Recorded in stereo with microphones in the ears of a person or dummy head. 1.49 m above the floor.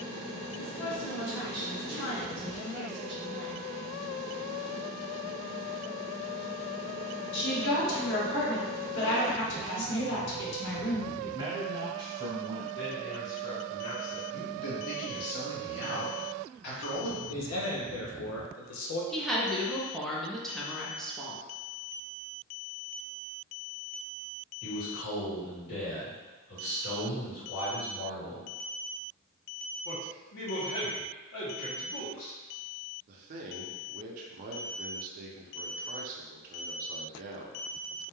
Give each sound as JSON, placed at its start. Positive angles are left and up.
{"t": 0.6, "sound": "a woman speaking", "side_deg": 40, "distance_m": 1.0}
{"t": 7.3, "sound": "a woman speaking", "side_deg": 60, "distance_m": 1.0}
{"t": 11.2, "sound": "a man speaking", "side_deg": -20, "distance_m": 0.6}
{"t": 12.8, "sound": "a man speaking", "side_deg": 75, "distance_m": 1.3}
{"t": 14.3, "sound": "a man speaking", "side_deg": 65, "distance_m": 1.1}
{"t": 17.3, "sound": "a man speaking", "side_deg": 80, "distance_m": 0.7}
{"t": 19.1, "sound": "a woman speaking", "side_deg": 0, "distance_m": 0.5}
{"t": 24.6, "sound": "a man speaking", "side_deg": 70, "distance_m": 1.6}
{"t": 29.9, "sound": "a man speaking", "side_deg": 75, "distance_m": 1.1}
{"t": 33.1, "sound": "a man speaking", "side_deg": -50, "distance_m": 0.6}